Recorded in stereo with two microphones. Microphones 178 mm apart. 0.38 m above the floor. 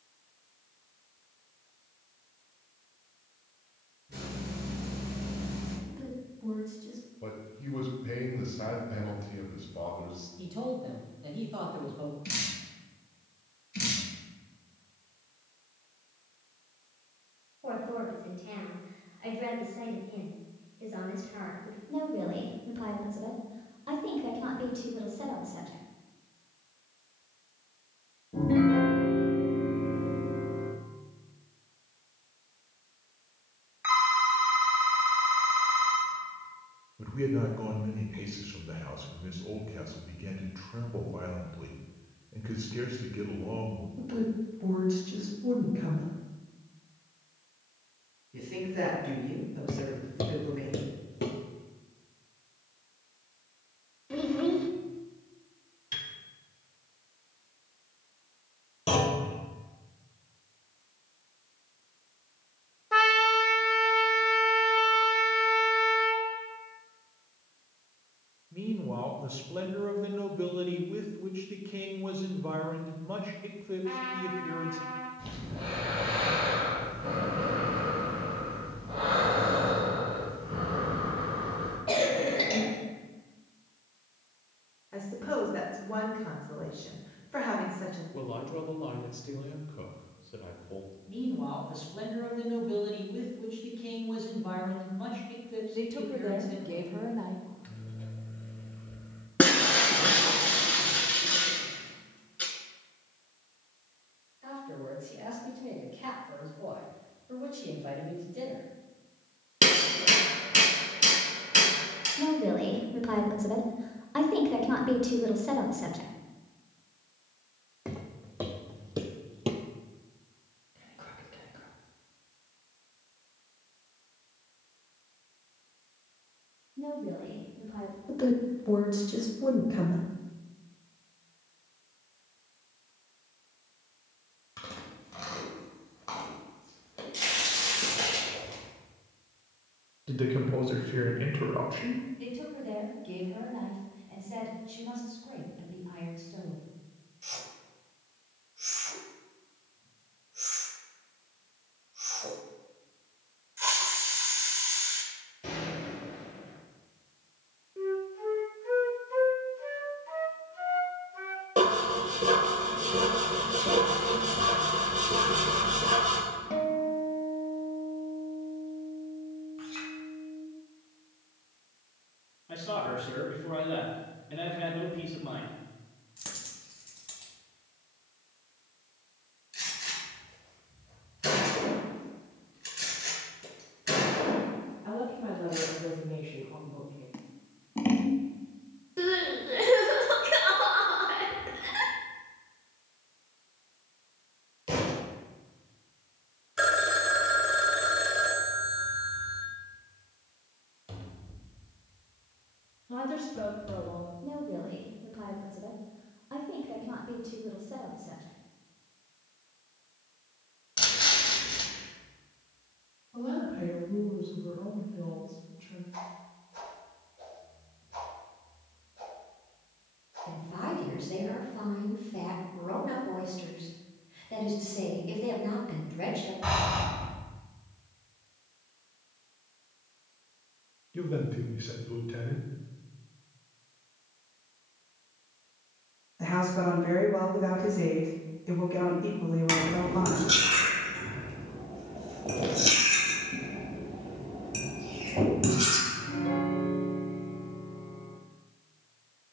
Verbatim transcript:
But he was paying the sad penalty of his father's. He told them that he thought there was hope. Poor Thorpe is in town. I dread the sight of him. His honest heart would. No, really, replied Elizabeth. I think there cannot be too little said on the subject. But we had not gone many paces from the house when Miss Oldcastle began to tremble violently, and could scarcely get along. The words just wouldn't come out. You think that, do you? Observed Philomene. We've reached. Meanwhile, the splendor of the nobility with which the king was environed much eclipsed the appearance. I suppose that's one consolation for having such a... Well, I draw the line at stealing a cook, said I coldly. Meanwhile, the splendor of the nobility with which the king was environed much eclipsed the appearance... They took her there and gave her a knife. Afterwards, he asked me to make a cap for his boy, for which he invited me to dinner. No, really, replied Elizabeth. I think there cannot be too little said on the subject. Getting crooked, getting crooked. No, really, replied. The words just wouldn't come out. Did the composer fear an interruption? They took her there, gave her a knife, and said she must scrape at the iron stove. I saw her, sir, before I left, and I've had no peace of mind. I left my letter of resignation on the bookcase. Neither spoke for a long... No, really, replied Elizabeth. I think there cannot be too little said on the subject. The latter pair are rulers of their own hills, returned. In five years they are fine, fat, grown-up oysters. That is to say, if they have not been dredged up... Give them to me, said the lieutenant. The house got on very well without his aid. It will get on equally well without mine.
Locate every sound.
4.1 s a hiss: 70° right (ahead or behind), 3 m
5.9 s a woman speaking: 20° right (ahead or behind), 2.5 m
7.2 s a man speaking: 40° left (ahead or behind), 1.5 m
10.4 s a man speaking: 25° right (ahead or behind), 1.6 m
12.2 s dripping: 65° left (ahead or behind), 1.8 m
17.6 s a woman speaking: 55° right (ahead or behind), 1.8 m
21.9 s a woman speaking: 30° right (ahead or behind), 1.6 m
28.3 s a piano: 55° left (ahead or behind), 2.5 m
33.8 s a phone ringing: 10° right (ahead or behind), 1.8 m
37.0 s a man speaking: 15° right (ahead or behind), 0.9 m
44.0 s a woman speaking: 55° right (ahead or behind), 2.0 m
48.3 s a woman speaking: 60° right (ahead or behind), 3 m
49.7 s footsteps: 25° left (ahead or behind), 0.9 m; by 51.4 s 65° left (ahead or behind), 1.5 m
54.1 s a child speaking: 5° left (ahead or behind), 0.8 m
55.9 s a piano: 45° left (ahead or behind), 0.8 m
58.9 s a clunk: 35° left (ahead or behind), 1.9 m
62.9 s a trumpet: centre (ahead or behind), 1.0 m
68.5 s a man speaking: 15° right (ahead or behind), 0.8 m
73.8 s a trumpet: 55° right (ahead or behind), 1.3 m
75.2 s breathing: 30° right (ahead or behind), 1.9 m
81.9 s a cough: 30° left (ahead or behind), 1.4 m
84.9 s a woman speaking: 10° left (ahead or behind), 1.4 m
88.1 s a woman speaking: 40° left (ahead or behind), 1.0 m
91.1 s a man speaking: 5° left (ahead or behind), 2.5 m
95.7 s a woman speaking: 20° right (ahead or behind), 0.8 m
97.5 s a microwave: 10° left (ahead or behind), 0.6 m
99.4 s breaking glass: 10° left (ahead or behind), 1.1 m
104.4 s a man speaking: 45° right (ahead or behind), 2 m
109.6 s hammering: 40° right (ahead or behind), 1.3 m
112.2 s a woman speaking: centre (ahead or behind), 1.3 m
117.8 s footsteps: 5° right (ahead or behind), 1.5 m; by 119.6 s 45° right (ahead or behind), 0.6 m
120.8 s whispering: 50° right (ahead or behind), 2 m
126.8 s a woman speaking: 55° right (ahead or behind), 3 m
128.1 s a woman speaking: 20° left (ahead or behind), 1.2 m
134.6 s chewing: 20° left (ahead or behind), 1.7 m
137.1 s a crack: 45° right (ahead or behind), 3.5 m
140.1 s a man speaking: 30° right (ahead or behind), 1.1 m
142.2 s a woman speaking: 40° right (ahead or behind), 2.0 m
147.2 s a whoosh: 40° right (ahead or behind), 0.5 m
153.6 s a hiss: 15° right (ahead or behind), 0.8 m
155.4 s a gunshot: 45° left (ahead or behind), 2.0 m
157.8 s a flute: 15° right (ahead or behind), 0.6 m
161.6 s dishes clattering: 40° right (ahead or behind), 0.7 m
166.5 s a guitar: 40° left (ahead or behind), 0.8 m
169.6 s a clink: 35° right (ahead or behind), 1.9 m
172.5 s a man speaking: 35° left (ahead or behind), 2.5 m
176.2 s a dropped coin: 30° left (ahead or behind), 1.2 m
179.5 s a gunshot: 65° right (ahead or behind), 3.5 m
184.8 s a woman speaking: 50° right (ahead or behind), 2.5 m
187.1 s scissors: 10° left (ahead or behind), 0.5 m
189.0 s crying: 15° right (ahead or behind), 1.2 m
194.7 s a thud: 30° right (ahead or behind), 3.5 m
196.6 s a phone ringing: 5° right (ahead or behind), 1.0 m
200.9 s a cupboard door: 30° right (ahead or behind), 1.1 m
202.9 s a woman speaking: 45° left (ahead or behind), 2.5 m
204.2 s a woman speaking: 25° right (ahead or behind), 1.0 m
210.8 s an explosion: 25° left (ahead or behind), 0.5 m
213.1 s a woman speaking: 35° left (ahead or behind), 3 m
215.9 s a whoosh: 75° right (ahead or behind), 2.5 m
220.3 s a woman speaking: 55° left (ahead or behind), 1.6 m
226.4 s breathing: 5° right (ahead or behind), 1.8 m
230.9 s a man speaking: 10° left (ahead or behind), 1.1 m
236.2 s a woman speaking: 20° left (ahead or behind), 2.5 m
239.5 s cutlery clinking: 35° right (ahead or behind), 1.4 m
245.9 s a piano: 50° left (ahead or behind), 0.9 m